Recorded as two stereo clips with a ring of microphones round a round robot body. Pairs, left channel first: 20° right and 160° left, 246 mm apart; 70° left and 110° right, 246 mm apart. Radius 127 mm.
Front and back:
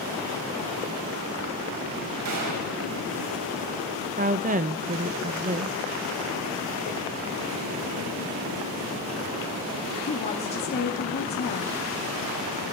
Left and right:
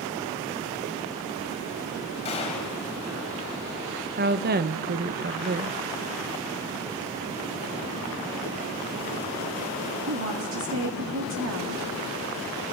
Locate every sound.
2.2 s a gunshot: 135° left, 3.5 m
4.2 s a woman speaking: 150° right, 0.8 m
10.1 s a woman speaking: 75° right, 1.7 m